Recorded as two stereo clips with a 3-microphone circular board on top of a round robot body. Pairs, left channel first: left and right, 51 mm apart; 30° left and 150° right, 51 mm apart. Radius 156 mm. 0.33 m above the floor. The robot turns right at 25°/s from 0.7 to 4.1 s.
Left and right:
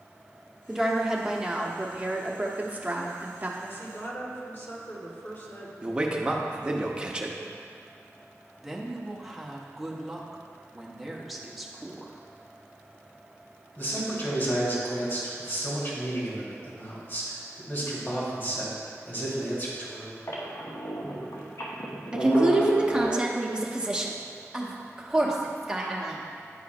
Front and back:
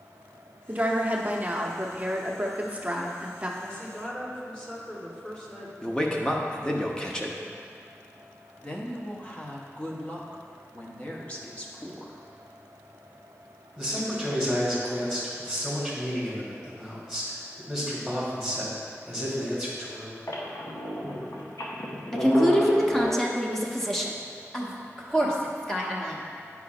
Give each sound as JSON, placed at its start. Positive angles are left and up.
{"t": 0.7, "sound": "a woman speaking", "azimuth_deg": -170, "distance_m": 1.0}
{"t": 3.6, "sound": "a woman speaking", "azimuth_deg": 85, "distance_m": 1.5}
{"t": 5.8, "sound": "a man speaking", "azimuth_deg": -30, "distance_m": 1.0}
{"t": 8.6, "sound": "a woman speaking", "azimuth_deg": -5, "distance_m": 1.2}
{"t": 13.8, "sound": "a man speaking", "azimuth_deg": 105, "distance_m": 1.8}
{"t": 20.3, "sound": "a squeak", "azimuth_deg": 60, "distance_m": 0.7}
{"t": 22.1, "sound": "a woman speaking", "azimuth_deg": -45, "distance_m": 1.0}
{"t": 24.5, "sound": "a woman speaking", "azimuth_deg": -20, "distance_m": 1.4}